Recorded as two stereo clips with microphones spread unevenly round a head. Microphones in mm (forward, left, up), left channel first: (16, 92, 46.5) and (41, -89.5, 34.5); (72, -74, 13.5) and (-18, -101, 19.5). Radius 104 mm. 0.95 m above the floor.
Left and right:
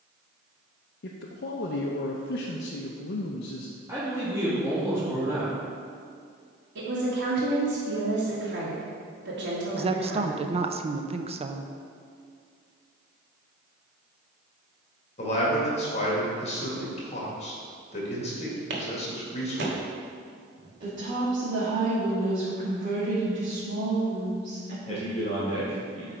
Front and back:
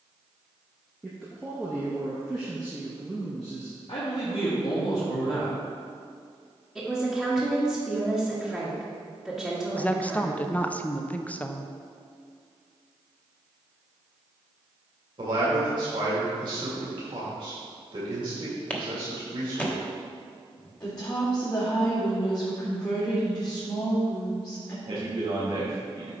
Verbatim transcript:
if the quality or efficiency of looms is. I believe we have almost grown up. It was a countenance fearless and frank, but gentle and Zeb Stump kind. did not seem to think so. The lad of the spider facility talks. The instinct possesses resource. The tops of the high windows were converted into small rooms. Empty. Have you been on deck?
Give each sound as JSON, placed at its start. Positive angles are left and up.
{"t": 1.0, "sound": "a man speaking", "azimuth_deg": 110, "distance_m": 0.6}
{"t": 3.9, "sound": "a man speaking", "azimuth_deg": -5, "distance_m": 1.7}
{"t": 6.8, "sound": "a woman speaking", "azimuth_deg": -75, "distance_m": 1.7}
{"t": 9.7, "sound": "a woman speaking", "azimuth_deg": -50, "distance_m": 0.6}
{"t": 15.2, "sound": "a man speaking", "azimuth_deg": 150, "distance_m": 2.0}
{"t": 18.7, "sound": "a clap", "azimuth_deg": -60, "distance_m": 1.4}
{"t": 20.8, "sound": "a woman speaking", "azimuth_deg": -40, "distance_m": 2.5}
{"t": 24.9, "sound": "a man speaking", "azimuth_deg": 155, "distance_m": 1.9}